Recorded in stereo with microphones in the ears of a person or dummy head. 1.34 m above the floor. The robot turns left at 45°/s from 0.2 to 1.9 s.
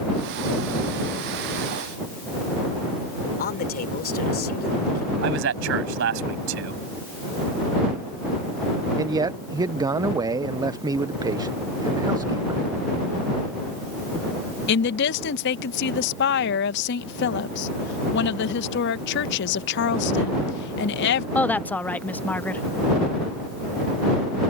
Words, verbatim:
On the table stood a single... I was at church last week, too. And yet, he had gone away and left me with a patient and a housekeeper. In the distance, they could see the spire of Saint Philip's, one of the historic churches of Charleston. And every... Oh, that's all right, Miss Margaret.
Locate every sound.
3.4 s a man speaking: 55° left (ahead or behind)
5.2 s a man speaking: 65° right (ahead or behind)
9.0 s a man speaking: 20° right (ahead or behind)
14.7 s a woman speaking: 65° left (ahead or behind)
21.4 s a woman speaking: 10° left (ahead or behind)